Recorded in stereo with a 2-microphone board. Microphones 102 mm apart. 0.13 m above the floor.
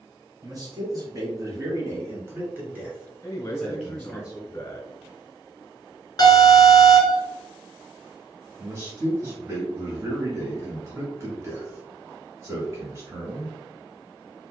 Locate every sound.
0.4 s a man speaking: 40° right (ahead or behind), 2.0 m; by 4.2 s 5° left (ahead or behind), 1.5 m
3.2 s a man speaking: 30° left (ahead or behind), 1.3 m
6.2 s an alarm: 40° left (ahead or behind), 1.4 m
8.6 s a man speaking: 30° right (ahead or behind), 1.5 m